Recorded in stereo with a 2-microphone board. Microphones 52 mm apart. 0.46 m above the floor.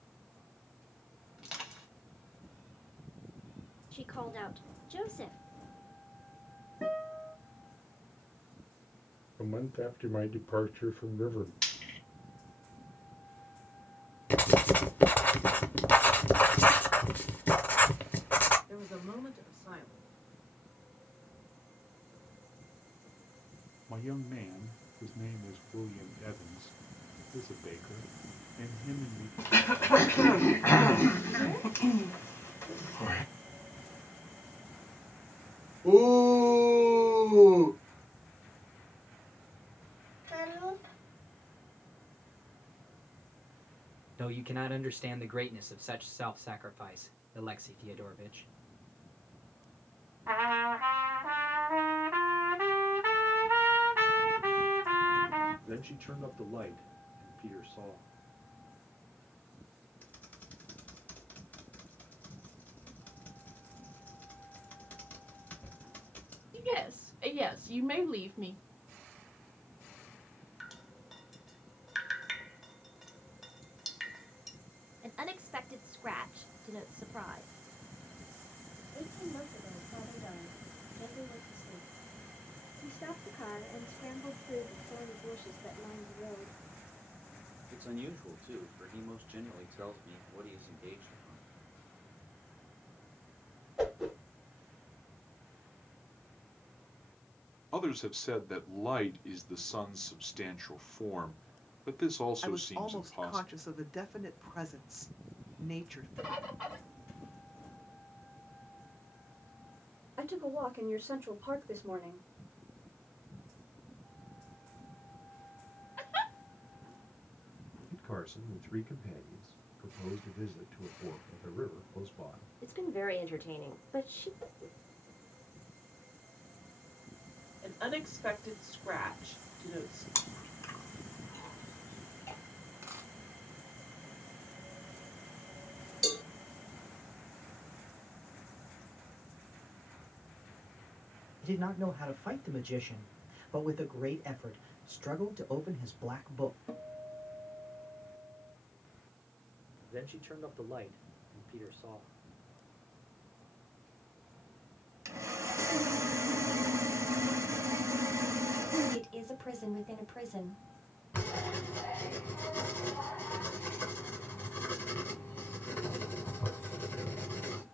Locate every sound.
1.4 s crushing: 10° right (ahead or behind), 1.7 m
3.9 s a woman speaking: 25° left (ahead or behind), 0.9 m
6.8 s a guitar: 5° left (ahead or behind), 1.3 m
9.4 s a man speaking: 45° left (ahead or behind), 1.9 m
11.6 s frying: 10° left (ahead or behind), 1.3 m
14.3 s writing: 35° left (ahead or behind), 0.6 m
18.7 s a man speaking: 20° right (ahead or behind), 1.4 m
23.9 s a man speaking: 20° left (ahead or behind), 0.8 m
29.4 s throat clearing: 50° left (ahead or behind), 1.3 m
35.8 s a shout: 25° right (ahead or behind), 1.5 m
40.2 s a child speaking: 55° right (ahead or behind), 1.7 m
44.2 s a man speaking: 30° right (ahead or behind), 1.1 m
50.3 s a trumpet: 45° right (ahead or behind), 1.3 m
55.6 s a man speaking: 20° right (ahead or behind), 1.2 m
60.0 s typing on a keyboard: 30° left (ahead or behind), 1.2 m
66.5 s a woman speaking: 25° right (ahead or behind), 1.0 m
70.6 s dripping: 5° right (ahead or behind), 0.6 m
75.0 s a woman speaking: 25° right (ahead or behind), 0.7 m
78.9 s a woman speaking: 50° left (ahead or behind), 1.5 m
82.8 s a woman speaking: 25° left (ahead or behind), 0.9 m
87.7 s a man speaking: 35° right (ahead or behind), 1.0 m
93.8 s a whoosh: 5° right (ahead or behind), 1.9 m
97.7 s a man speaking: 10° left (ahead or behind), 0.8 m
102.4 s a woman speaking: centre (ahead or behind), 0.8 m
106.2 s a bird: 5° right (ahead or behind), 1.8 m
110.2 s a woman speaking: 50° right (ahead or behind), 1.5 m
116.0 s a giggle: 35° left (ahead or behind), 1.6 m
117.9 s a man speaking: 15° left (ahead or behind), 1.9 m
122.6 s a woman speaking: 40° left (ahead or behind), 0.9 m
124.4 s a whoosh: 10° right (ahead or behind), 1.4 m
127.6 s a woman speaking: 5° left (ahead or behind), 1.9 m
130.2 s chewing: 65° left (ahead or behind), 1.1 m
132.8 s a dropped coin: 60° right (ahead or behind), 1.0 m
136.0 s a cowbell: 5° right (ahead or behind), 1.5 m
141.4 s a man speaking: 25° right (ahead or behind), 1.4 m
146.7 s a guitar: 5° left (ahead or behind), 1.1 m
149.9 s a man speaking: 40° right (ahead or behind), 1.0 m
155.1 s sawing: 75° right (ahead or behind), 0.7 m
158.9 s a woman speaking: centre (ahead or behind), 2.0 m
161.1 s writing: 40° left (ahead or behind), 2 m